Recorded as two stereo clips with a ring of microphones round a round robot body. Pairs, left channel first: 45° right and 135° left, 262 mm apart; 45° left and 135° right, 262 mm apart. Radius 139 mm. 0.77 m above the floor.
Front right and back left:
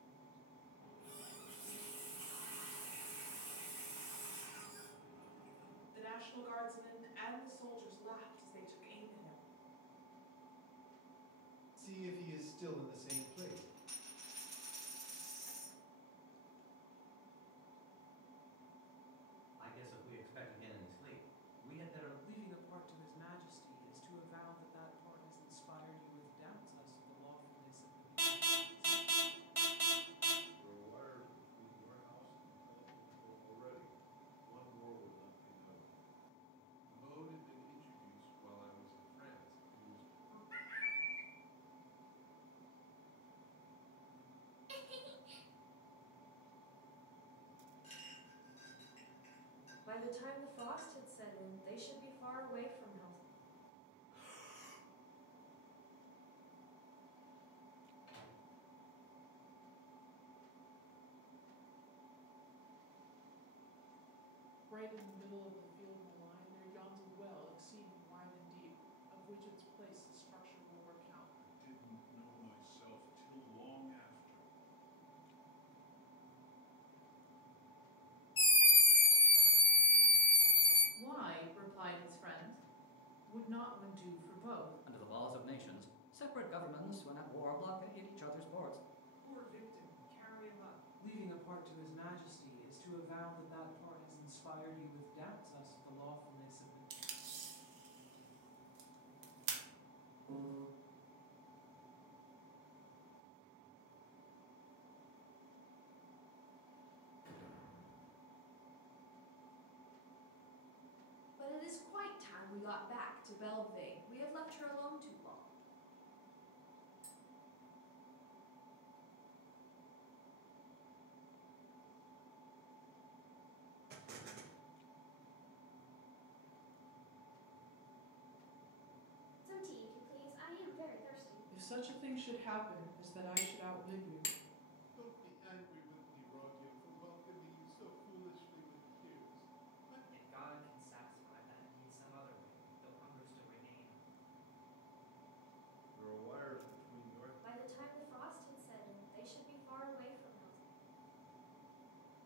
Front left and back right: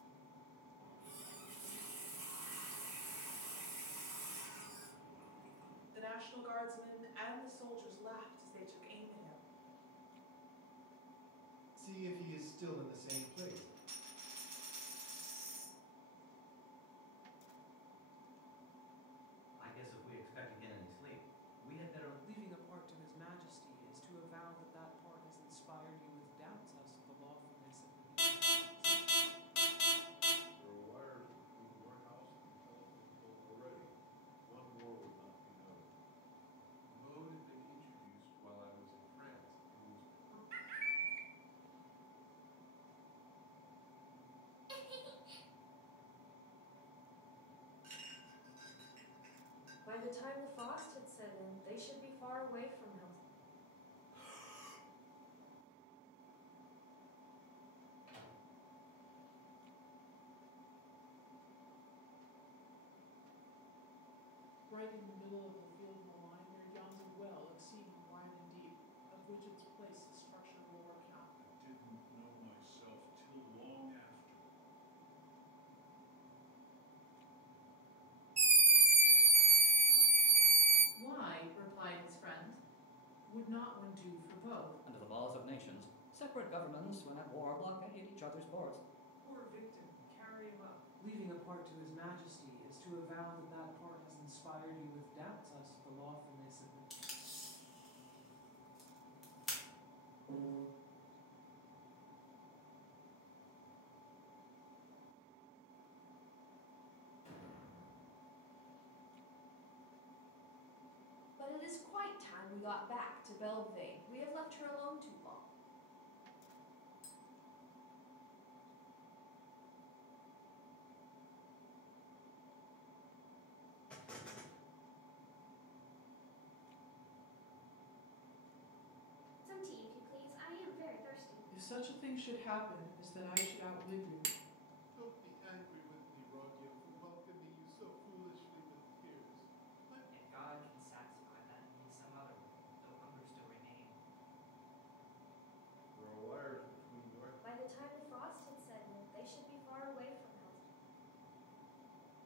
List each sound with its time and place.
0.8 s a running tap: 140° right, 1.7 m
5.9 s a woman speaking: 100° right, 1.3 m
11.8 s a man speaking: 135° right, 0.9 m
13.1 s a dropped coin: 135° right, 1.0 m
19.6 s a man speaking: 65° left, 0.9 m
22.2 s a woman speaking: 45° right, 0.7 m
28.2 s an alarm: 35° left, 1.1 m
30.6 s a man speaking: 130° left, 1.3 m
36.9 s a man speaking: 135° right, 1.5 m
40.5 s a bird: 125° right, 0.5 m
44.7 s a giggle: 170° left, 0.8 m
47.8 s a clink: 110° right, 1.0 m
49.9 s a woman speaking: 30° right, 1.2 m
54.1 s breathing: 100° right, 1.3 m
58.1 s a microwave: 75° right, 1.4 m
64.7 s a woman speaking: 50° left, 0.7 m
71.4 s a man speaking: 85° right, 1.2 m
78.4 s a scream: 75° right, 0.7 m
81.0 s a woman speaking: 55° left, 1.2 m
84.9 s a man speaking: 15° right, 0.5 m
89.2 s a woman speaking: 100° right, 1.7 m
91.0 s a woman speaking: 50° right, 0.7 m
96.9 s tape being pulled: 135° left, 0.6 m
100.3 s a piano: 135° left, 1.2 m
107.2 s an explosion: 10° right, 1.3 m
111.4 s a woman speaking: 15° right, 1.0 m
117.0 s tapping: 50° left, 0.9 m
123.9 s an explosion: 130° left, 0.5 m
129.4 s a woman speaking: 115° right, 1.8 m
131.5 s a woman speaking: 85° left, 0.8 m
133.4 s hammering: 95° right, 0.6 m
135.0 s a man speaking: 90° right, 0.6 m
140.1 s a man speaking: 145° right, 1.6 m
145.9 s a man speaking: 125° left, 0.7 m
147.4 s a woman speaking: 130° left, 1.4 m